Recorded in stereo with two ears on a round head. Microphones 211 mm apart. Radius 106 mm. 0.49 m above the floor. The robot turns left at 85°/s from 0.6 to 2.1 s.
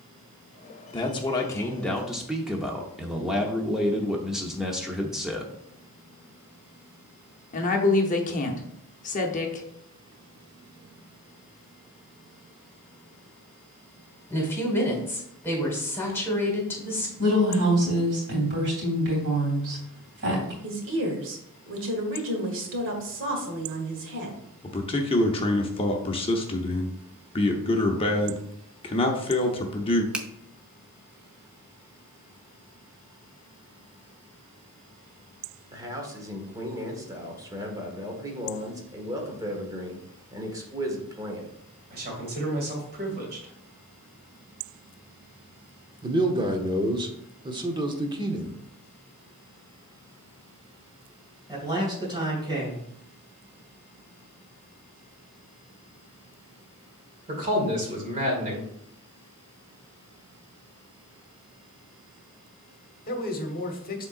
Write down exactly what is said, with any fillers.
That's what I came down to speak about, and the lad related what Missus Nestor had said. And I believe they can't, said Dick. In a few minutes, they were saturated to the skin. Little houses and bursting big arms. Fat. His ears, which had originally stood up saucily on his head. A particular train of thought persisted in, be it good or bad, cannot fail to produce. The house is in Queen Anne style, surrounded by velvety lawns, a wealth of evergreen, an exquisite plan. I shall consider myself privileged. The Nildai knows, and so does the Keenan. At last the time came. Her calmness was maddening. Their ways are more fixed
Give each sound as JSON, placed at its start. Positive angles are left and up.
{"t": 0.9, "sound": "a man speaking", "side_deg": 20, "distance_m": 0.7}
{"t": 7.5, "sound": "a woman speaking", "side_deg": 35, "distance_m": 0.8}
{"t": 14.3, "sound": "a woman speaking", "side_deg": 10, "distance_m": 1.8}
{"t": 17.2, "sound": "a woman speaking", "side_deg": -50, "distance_m": 3.0}
{"t": 20.6, "sound": "a woman speaking", "side_deg": -55, "distance_m": 1.6}
{"t": 24.6, "sound": "a man speaking", "side_deg": 25, "distance_m": 0.7}
{"t": 30.1, "sound": "a finger snap", "side_deg": -5, "distance_m": 0.5}
{"t": 35.7, "sound": "a man speaking", "side_deg": -15, "distance_m": 1.4}
{"t": 41.9, "sound": "a man speaking", "side_deg": -40, "distance_m": 2.5}
{"t": 46.0, "sound": "a man speaking", "side_deg": -20, "distance_m": 0.9}
{"t": 51.5, "sound": "a man speaking", "side_deg": -20, "distance_m": 3.0}
{"t": 57.3, "sound": "a man speaking", "side_deg": -35, "distance_m": 2.0}
{"t": 63.1, "sound": "a man speaking", "side_deg": 40, "distance_m": 1.3}